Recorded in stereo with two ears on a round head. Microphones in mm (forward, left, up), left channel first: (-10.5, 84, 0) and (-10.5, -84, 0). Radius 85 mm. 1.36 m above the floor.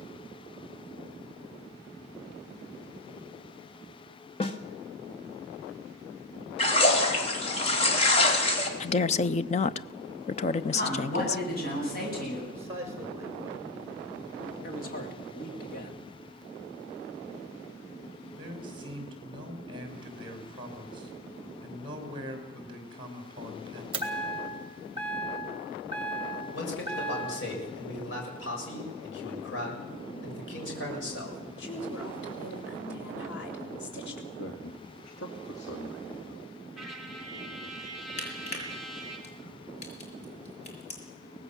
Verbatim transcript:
I dare say you'd not, retorted Missus Um, Jenkins. What did the general say to you? Harry's heart leaped again. There seemed no end to their troubles, and nowhere could they come upon them. Let's get to the bottom safe, and we can laugh at Posse and Hue and Cry, and the King's Crown itself. Trees were often made of untan hide, stitched wood.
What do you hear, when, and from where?
4.4 s a snare drum: 30° left (ahead or behind), 1.6 m
6.6 s a splash: 30° left (ahead or behind), 3 m
8.8 s a woman speaking: 35° left (ahead or behind), 0.7 m
10.7 s a woman speaking: 50° left (ahead or behind), 10 m
12.5 s a man speaking: 15° right (ahead or behind), 5.5 m
14.6 s a man speaking: 50° left (ahead or behind), 3.5 m
18.4 s a man speaking: 25° right (ahead or behind), 5 m
23.9 s a chime: 30° right (ahead or behind), 2.5 m
26.5 s a man speaking: 65° left (ahead or behind), 6.5 m
31.6 s a woman speaking: 70° left (ahead or behind), 5.5 m
34.4 s a man speaking: 80° left, 2 m
36.8 s a trumpet: centre (ahead or behind), 4 m
38.2 s crushing: 35° left (ahead or behind), 5 m